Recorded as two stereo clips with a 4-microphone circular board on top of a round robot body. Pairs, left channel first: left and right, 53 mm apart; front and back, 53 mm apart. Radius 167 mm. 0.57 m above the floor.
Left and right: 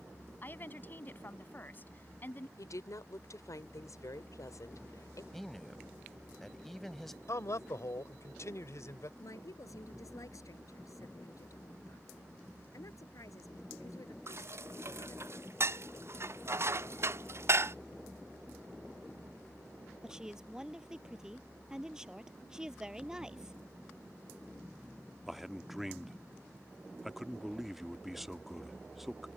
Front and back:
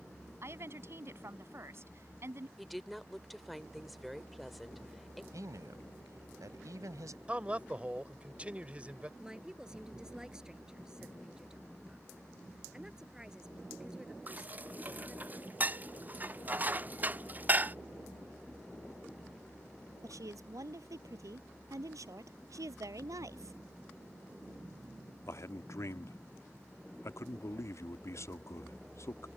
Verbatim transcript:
I have entertained it from the first, and then... He did not look to find things very pleasant. He knew that even his... Tom left the hole and continued his inve... My people seem to dislike strangers, said Major Tom. And that surprises me. These were the first... But she is wonderfully pretty, and in short, she is very nice. I hadn't dreamed. I couldn't believe you would be so good, so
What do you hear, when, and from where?
0.4 s a woman speaking: 140° left
2.6 s a woman speaking: 90° left
5.3 s a man speaking: 175° left
7.3 s a man speaking: 115° left
9.2 s a woman speaking: 100° left
14.3 s dishes clattering: 125° right
20.0 s a woman speaking: 170° right
25.3 s a man speaking: 5° right